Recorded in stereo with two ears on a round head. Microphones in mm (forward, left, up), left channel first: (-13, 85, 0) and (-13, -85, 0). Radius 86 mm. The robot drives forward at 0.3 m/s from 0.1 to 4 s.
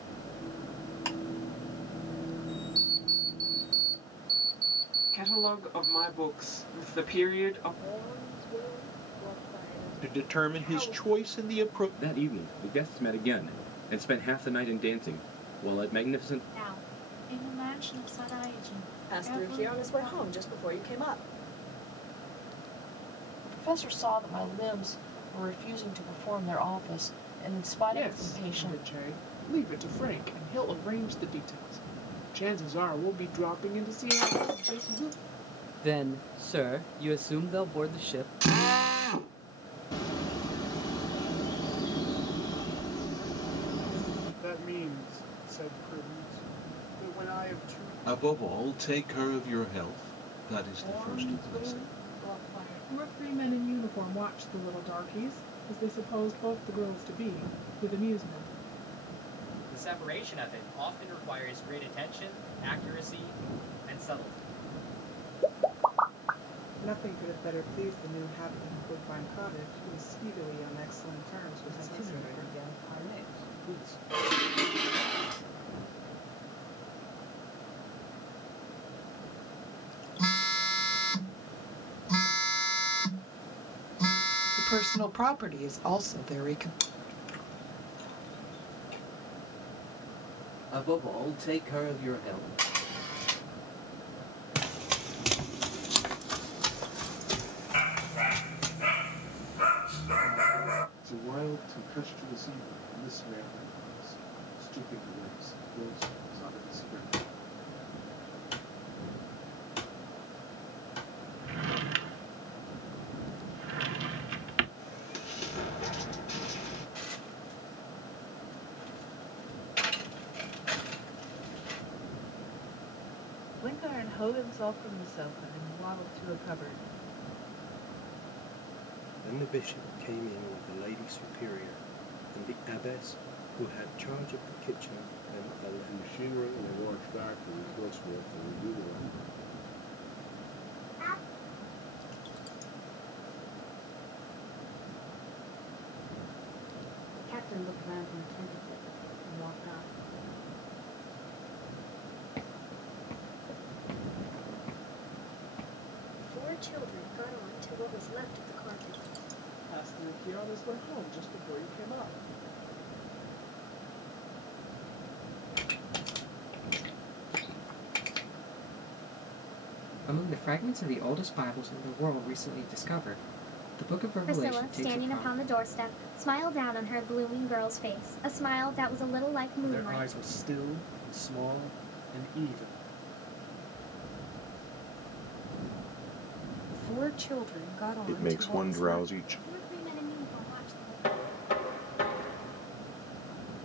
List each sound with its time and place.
1.1 s ticking: 15° left (ahead or behind), 2 m
2.8 s an alarm clock: 30° right (ahead or behind), 1.0 m; by 6.1 s 20° right (ahead or behind), 1.3 m
5.1 s a woman speaking: 30° left (ahead or behind), 2 m
7.8 s a woman speaking: 30° left (ahead or behind), 3 m
10.0 s a man speaking: 5° right (ahead or behind), 0.7 m
12.0 s a man speaking: 50° left (ahead or behind), 1.1 m
16.5 s a woman speaking: 5° left (ahead or behind), 3 m
19.1 s a woman speaking: 20° left (ahead or behind), 2 m
23.4 s a woman speaking: 15° left (ahead or behind), 3.5 m
27.9 s a woman speaking: 20° left (ahead or behind), 1.6 m
34.1 s breaking glass: 10° left (ahead or behind), 1.8 m
35.8 s a man speaking: 10° right (ahead or behind), 0.6 m
38.4 s a drill: 80° right, 1.0 m
39.9 s a bird: 20° left (ahead or behind), 0.7 m
44.4 s a man speaking: 15° left (ahead or behind), 3 m
48.0 s a man speaking: 40° left (ahead or behind), 1.5 m
50.8 s a woman speaking: 30° left (ahead or behind), 1.9 m
52.9 s a woman speaking: 35° left (ahead or behind), 1.3 m
59.7 s a man speaking: 10° left (ahead or behind), 3 m
65.4 s a pop: 5° left (ahead or behind), 1.0 m
66.8 s a woman speaking: 20° left (ahead or behind), 1.5 m
71.7 s a man speaking: 20° left (ahead or behind), 3.5 m
74.1 s dishes clattering: 5° left (ahead or behind), 1.1 m
80.2 s a phone buzzing: 10° left (ahead or behind), 1.3 m
84.6 s a woman speaking: centre (ahead or behind), 1.8 m
86.8 s chewing: 65° left (ahead or behind), 0.6 m
90.7 s a man speaking: 25° left (ahead or behind), 1.9 m
92.6 s a camera shutter: 10° left (ahead or behind), 2.5 m
94.5 s running footsteps: 5° right (ahead or behind), 1.2 m; by 98.7 s 5° left (ahead or behind), 3.5 m
97.7 s a dog barking: 35° left (ahead or behind), 2 m
101.0 s a man speaking: 10° right (ahead or behind), 1.8 m
106.0 s an alarm clock: 30° left (ahead or behind), 1.1 m
111.4 s a drawer: 70° right (ahead or behind), 0.7 m
114.8 s an explosion: 35° left (ahead or behind), 1.6 m
117.0 s dishes clattering: 5° left (ahead or behind), 4 m
123.6 s a woman speaking: 10° left (ahead or behind), 3.5 m
129.2 s a man speaking: 45° left (ahead or behind), 0.8 m
135.9 s a man speaking: 45° left (ahead or behind), 0.5 m
141.0 s a child speaking: 5° left (ahead or behind), 2.5 m
147.2 s a woman speaking: 5° left (ahead or behind), 1.7 m
152.4 s footsteps: 20° left (ahead or behind), 1.5 m; by 155.7 s 25° left (ahead or behind), 3 m
156.2 s a woman speaking: 25° left (ahead or behind), 4 m
159.7 s a woman speaking: 20° left (ahead or behind), 1.1 m
165.5 s a pop: 20° left (ahead or behind), 0.7 m
170.1 s a man speaking: 50° left (ahead or behind), 1.2 m
174.3 s a woman speaking: 15° left (ahead or behind), 1.3 m
179.6 s a man speaking: 50° right (ahead or behind), 0.9 m
183.7 s footsteps: 25° right (ahead or behind), 1.3 m; by 186.6 s 5° left (ahead or behind), 3 m
186.7 s a woman speaking: 20° left (ahead or behind), 4 m
188.1 s a man speaking: 15° left (ahead or behind), 0.6 m
189.5 s a woman speaking: 30° left (ahead or behind), 2 m
191.0 s knocking: 40° left (ahead or behind), 1.1 m